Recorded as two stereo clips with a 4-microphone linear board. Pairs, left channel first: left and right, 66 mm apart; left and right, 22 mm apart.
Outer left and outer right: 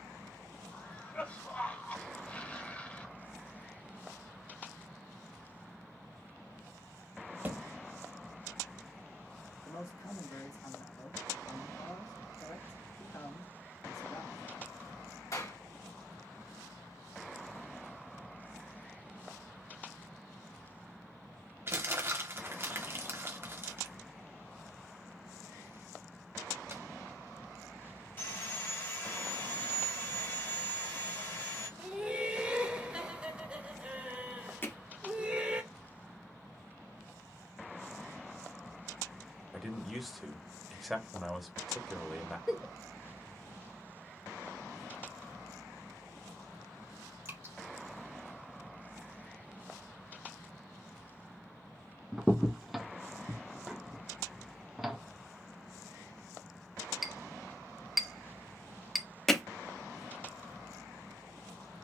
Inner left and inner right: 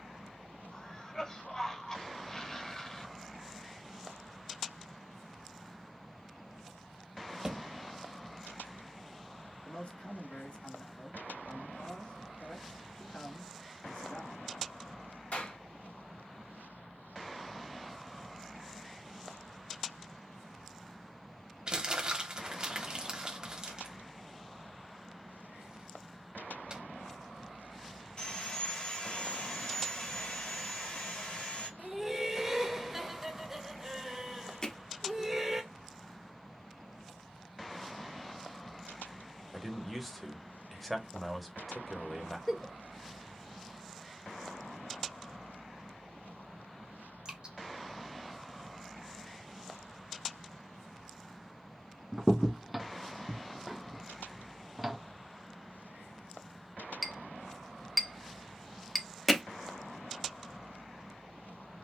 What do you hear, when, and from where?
0.7 s a cough: 25° left (ahead or behind), 1.0 m
7.4 s a thud: 30° right (ahead or behind), 1.0 m
9.6 s a man speaking: 60° left (ahead or behind), 1.7 m
15.3 s a clap: 60° left (ahead or behind), 2 m
21.7 s crumpling: 40° right (ahead or behind), 1.0 m
28.2 s sawing: 40° left (ahead or behind), 1.8 m
31.8 s laughter: 15° right (ahead or behind), 0.9 m
34.6 s hammering: 35° left (ahead or behind), 0.8 m
39.5 s a man speaking: centre (ahead or behind), 0.9 m
42.5 s a giggle: 5° right (ahead or behind), 0.7 m
47.2 s dripping: 45° right (ahead or behind), 2 m
52.1 s a crack: 5° right (ahead or behind), 0.6 m
57.0 s a clink: 5° right (ahead or behind), 0.5 m
59.3 s hammering: 5° left (ahead or behind), 0.7 m